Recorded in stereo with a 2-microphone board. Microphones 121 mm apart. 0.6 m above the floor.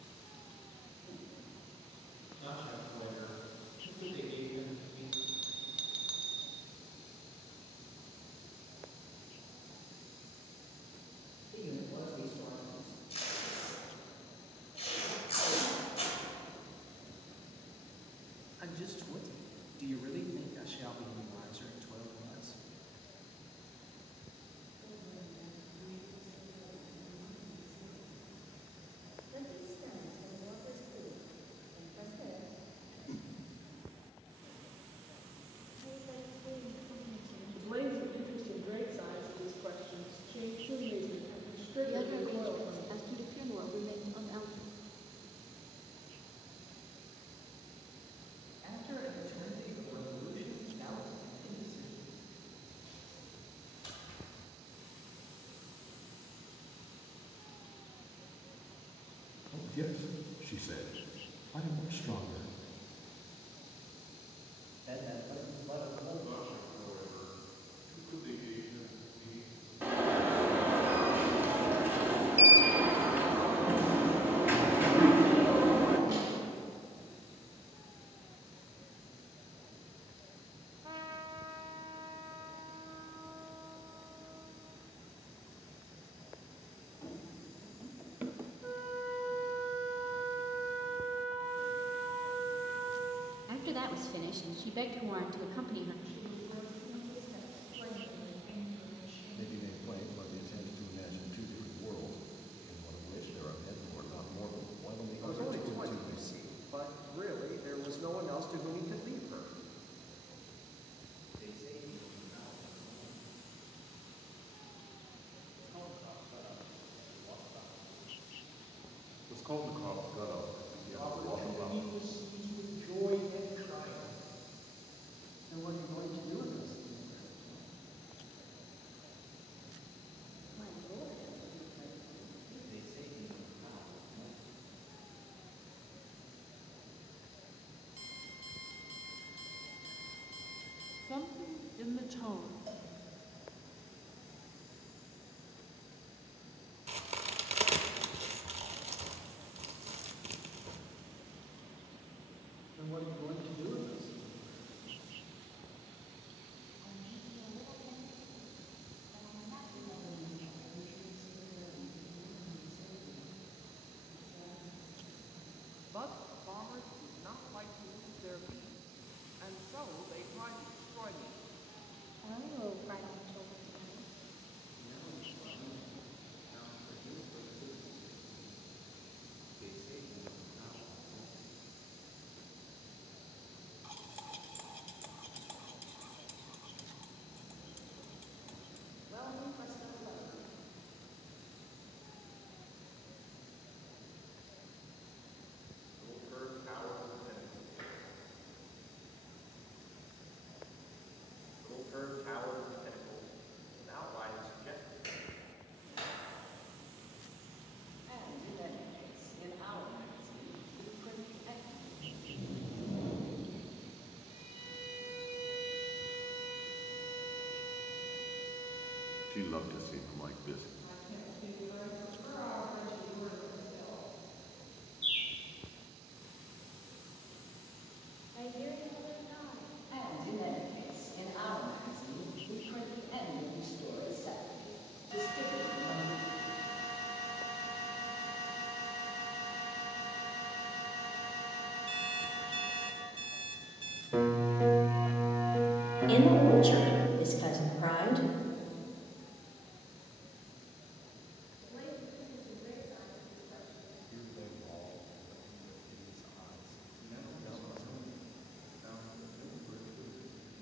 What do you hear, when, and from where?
1.1 s a whoosh: 50° left (ahead or behind), 3.5 m
2.4 s a man speaking: 70° left (ahead or behind), 4 m
5.1 s a bell: 10° right (ahead or behind), 0.8 m
11.5 s a man speaking: 50° left (ahead or behind), 2 m
13.1 s tape being pulled: 55° left (ahead or behind), 3 m
18.6 s a man speaking: 10° right (ahead or behind), 1.1 m
24.8 s a woman speaking: 5° right (ahead or behind), 1.9 m
29.3 s a woman speaking: 65° right (ahead or behind), 1.9 m
33.1 s a whoosh: 75° left (ahead or behind), 0.7 m
35.8 s a woman speaking: 5° right (ahead or behind), 0.9 m
37.5 s a woman speaking: 35° right (ahead or behind), 0.9 m
41.9 s a woman speaking: 40° right (ahead or behind), 0.7 m
48.6 s a man speaking: 55° right (ahead or behind), 2.5 m
52.7 s sawing: 40° left (ahead or behind), 3 m
59.5 s a man speaking: 15° left (ahead or behind), 0.9 m
64.9 s a man speaking: 65° right (ahead or behind), 3 m
66.2 s a man speaking: 55° right (ahead or behind), 3.5 m
69.8 s an alarm: 15° right (ahead or behind), 1.0 m
76.1 s a snare drum: 35° right (ahead or behind), 1.3 m
80.8 s a trumpet: 40° right (ahead or behind), 0.6 m
87.0 s running footsteps: 20° left (ahead or behind), 0.7 m; by 88.5 s 25° right (ahead or behind), 0.7 m
88.6 s a flute: 15° right (ahead or behind), 1.6 m
93.5 s a woman speaking: 35° right (ahead or behind), 0.7 m
96.0 s a woman speaking: 65° right (ahead or behind), 3 m
99.3 s a man speaking: 30° left (ahead or behind), 0.8 m
105.2 s a man speaking: 35° right (ahead or behind), 0.9 m
111.4 s a man speaking: centre (ahead or behind), 2.5 m
115.6 s a man speaking: 55° right (ahead or behind), 1.1 m
119.3 s a man speaking: 25° right (ahead or behind), 0.9 m
120.8 s a man speaking: 45° right (ahead or behind), 2 m
125.5 s a man speaking: 45° left (ahead or behind), 1.4 m
130.5 s a woman speaking: 15° left (ahead or behind), 1.2 m
132.7 s a man speaking: 70° right (ahead or behind), 3 m
138.0 s an alarm clock: 55° left (ahead or behind), 1.4 m
141.1 s a woman speaking: centre (ahead or behind), 0.5 m
142.7 s a cowbell: 65° right (ahead or behind), 2 m
146.9 s a crack: 65° right (ahead or behind), 0.5 m
152.8 s a man speaking: 40° right (ahead or behind), 1.5 m
156.8 s a man speaking: 45° right (ahead or behind), 3 m
159.7 s a woman speaking: 70° right (ahead or behind), 2 m
165.9 s a woman speaking: 20° right (ahead or behind), 0.6 m
172.2 s a woman speaking: 35° right (ahead or behind), 0.7 m
174.8 s a man speaking: 35° left (ahead or behind), 1.6 m
179.6 s a man speaking: 30° right (ahead or behind), 1.4 m
183.8 s cutlery clinking: 20° right (ahead or behind), 0.6 m
189.1 s a woman speaking: 60° right (ahead or behind), 2 m
196.0 s a man speaking: 5° right (ahead or behind), 2 m
197.8 s tapping: 30° left (ahead or behind), 3 m
201.6 s a man speaking: 5° left (ahead or behind), 1.9 m
205.0 s a clap: 40° left (ahead or behind), 4 m
208.1 s a man speaking: 40° right (ahead or behind), 1.6 m
211.6 s tape being pulled: 60° left (ahead or behind), 3.5 m
214.3 s a violin: 65° left (ahead or behind), 3 m
219.3 s a man speaking: 20° left (ahead or behind), 0.6 m
220.8 s a woman speaking: 65° left (ahead or behind), 2 m
225.0 s a bird: 75° left (ahead or behind), 1.3 m
228.3 s a woman speaking: 15° left (ahead or behind), 1.7 m
229.9 s a man speaking: 40° left (ahead or behind), 3 m
235.1 s an alarm: 40° left (ahead or behind), 4 m
241.9 s an alarm clock: 45° right (ahead or behind), 0.6 m
244.1 s a piano: 20° right (ahead or behind), 0.6 m
246.1 s a woman speaking: 50° left (ahead or behind), 1.5 m
251.6 s a woman speaking: 15° left (ahead or behind), 3.5 m
254.1 s a man speaking: 35° left (ahead or behind), 0.8 m
257.0 s a man speaking: 45° right (ahead or behind), 1.8 m